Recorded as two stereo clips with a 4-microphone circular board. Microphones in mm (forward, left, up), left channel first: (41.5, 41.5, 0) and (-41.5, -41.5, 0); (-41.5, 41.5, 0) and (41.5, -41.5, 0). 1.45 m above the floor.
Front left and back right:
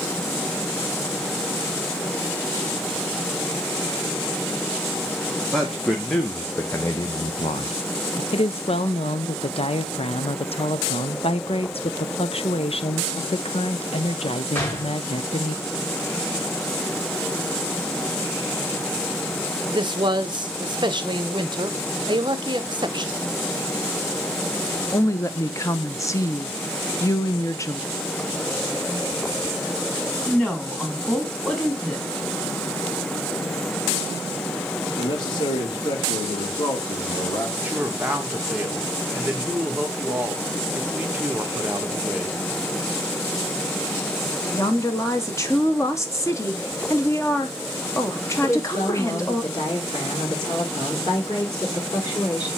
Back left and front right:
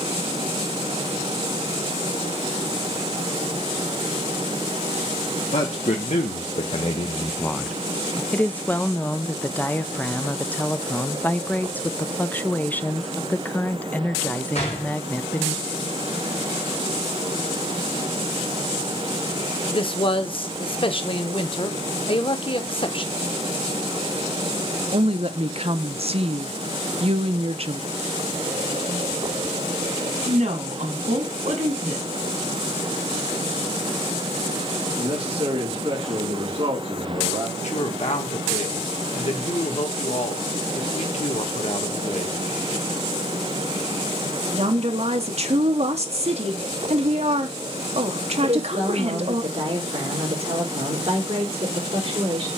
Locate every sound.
5.5 s a man speaking: 135° left, 1.7 m; by 8.2 s 5° left, 0.8 m
8.3 s a woman speaking: 60° left, 0.5 m
14.6 s a gunshot: 115° left, 3 m
19.7 s a man speaking: 175° left, 0.9 m
24.9 s a woman speaking: 20° right, 0.7 m
30.2 s a woman speaking: 35° right, 2.5 m
35.0 s a man speaking: 5° right, 3 m
37.6 s a woman speaking: 150° left, 1.6 m
44.5 s a woman speaking: 20° right, 1.0 m
48.4 s a woman speaking: 5° right, 4.5 m